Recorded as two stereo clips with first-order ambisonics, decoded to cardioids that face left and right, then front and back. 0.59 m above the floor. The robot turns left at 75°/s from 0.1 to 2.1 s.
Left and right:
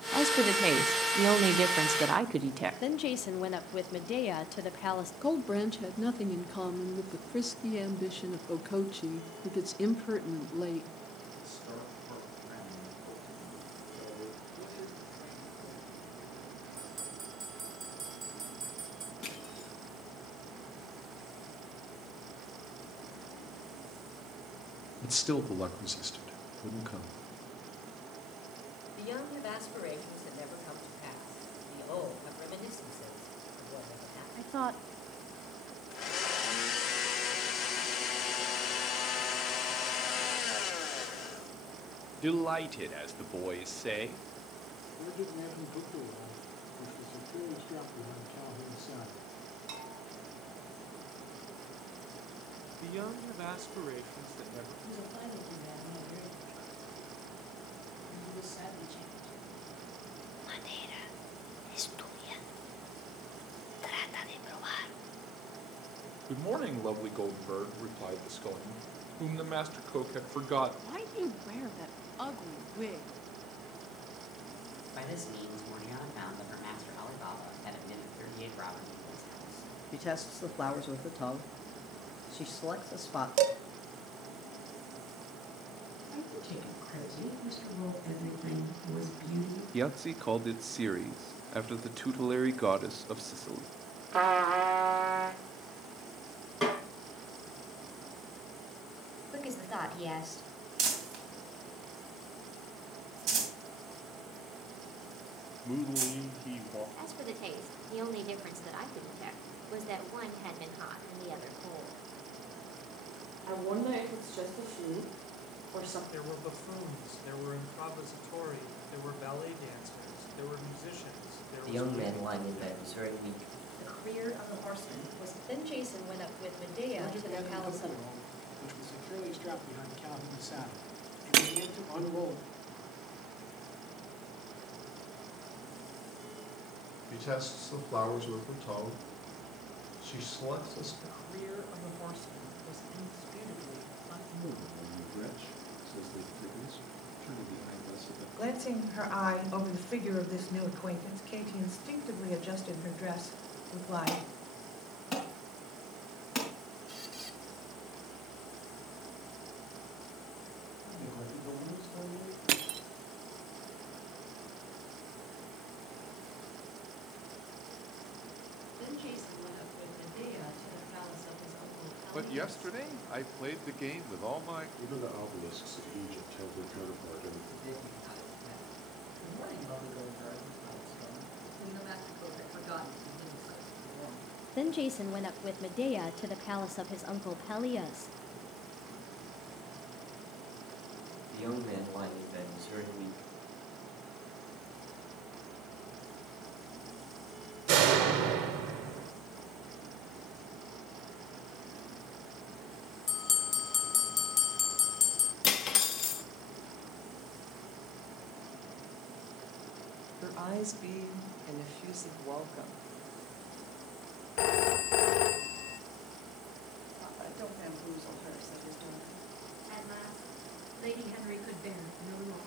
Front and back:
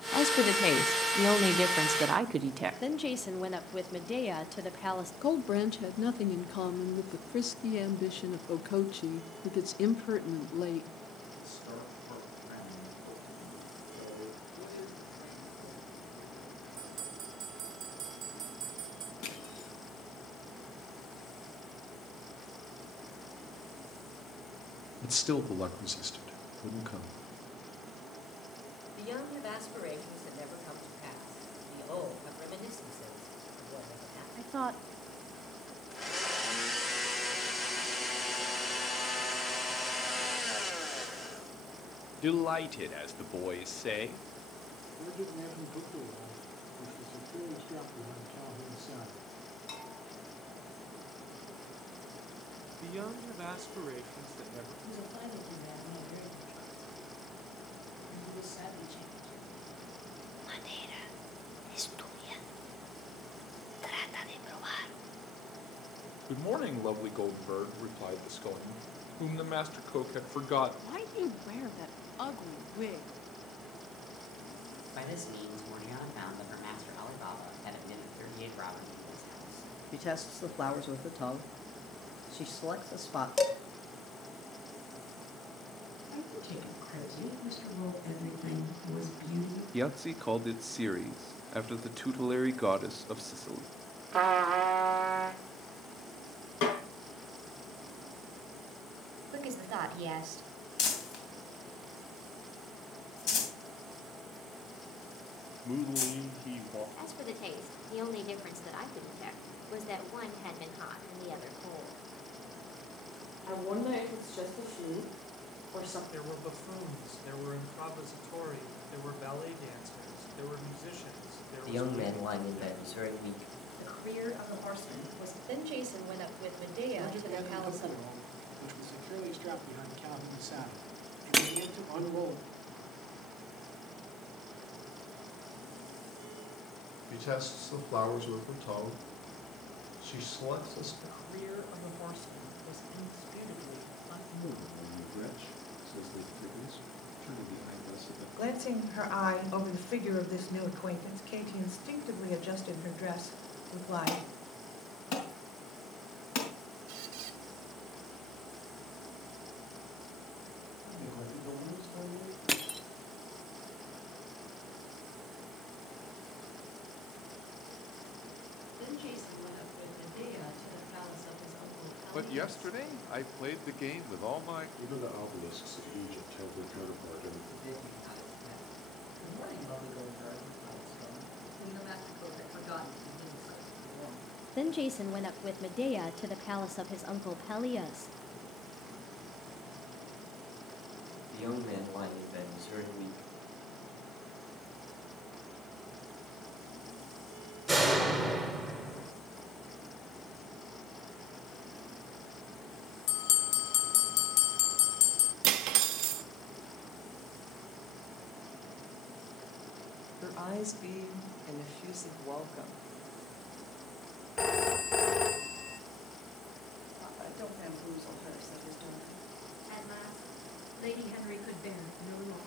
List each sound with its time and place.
0.1 s a woman speaking: 15° left, 0.6 m; by 2.7 s 135° right, 0.6 m
2.8 s a woman speaking: 75° left, 0.7 m
5.2 s a woman speaking: 10° left, 0.6 m
11.4 s a man speaking: 15° right, 6 m
14.5 s a man speaking: 20° right, 8.5 m
16.8 s a bell: 145° right, 1.6 m
19.2 s crushing: 20° left, 3 m
25.0 s a man speaking: 25° left, 1.1 m
29.0 s a man speaking: 55° left, 3 m
34.4 s a woman speaking: 120° right, 0.7 m
35.9 s a blender: 70° left, 1.4 m
42.2 s a man speaking: 20° right, 0.7 m
45.0 s a man speaking: 75° left, 1.6 m
49.7 s a bell: 55° right, 3.5 m
52.8 s a man speaking: 110° right, 0.9 m
54.8 s a man speaking: 40° right, 6 m
60.5 s whispering: 70° left, 1.0 m
66.3 s a man speaking: 35° right, 1.2 m
70.8 s a woman speaking: 5° right, 0.7 m
75.0 s a man speaking: 25° left, 3.5 m
79.9 s a man speaking: 30° left, 0.8 m
83.4 s dishes clattering: 75° right, 1.4 m
86.1 s a woman speaking: 10° left, 5.5 m
88.0 s a woman speaking: 15° right, 6.5 m
89.7 s a man speaking: 105° right, 0.6 m
94.1 s a trumpet: 125° right, 1.3 m
96.6 s a snare drum: 5° right, 4.5 m
99.3 s a woman speaking: straight behind, 1.8 m
100.8 s crumpling: 45° right, 3.5 m
105.6 s a man speaking: 20° left, 1.1 m
107.0 s a woman speaking: 50° right, 1.8 m
113.5 s a woman speaking: 65° right, 2.5 m
116.1 s a man speaking: 55° left, 2.5 m
121.7 s a man speaking: 25° right, 3 m
123.8 s a woman speaking: straight ahead, 5.5 m
125.5 s a woman speaking: 175° right, 1.7 m
127.0 s a man speaking: 170° left, 1.6 m
131.3 s crushing: 95° right, 1.0 m
137.1 s a man speaking: 5° left, 2.5 m
141.0 s a woman speaking: 15° right, 3 m
144.3 s a man speaking: 50° right, 10 m
148.4 s a woman speaking: 10° left, 3 m
154.1 s an alarm: 10° left, 4.5 m
156.9 s a squeak: 175° right, 1.4 m
160.9 s a man speaking: 25° left, 4.5 m
162.5 s crushing: 85° right, 0.7 m
168.8 s a woman speaking: 45° right, 8.5 m
172.1 s a man speaking: 10° right, 0.8 m
174.8 s a man speaking: 35° right, 9 m
177.5 s a man speaking: 55° right, 6.5 m
179.2 s a man speaking: 60° right, 6 m
184.6 s a woman speaking: 50° left, 0.6 m
191.3 s a man speaking: 40° right, 4 m
197.7 s a door slam: 95° right, 1.5 m
203.1 s a bell: 20° left, 0.6 m
205.4 s cutlery clinking: 150° left, 0.8 m
210.2 s a woman speaking: 65° right, 1.5 m
214.4 s a phone ringing: 75° left, 0.7 m
217.0 s a woman speaking: 55° right, 3 m
219.7 s a woman speaking: 35° right, 9.5 m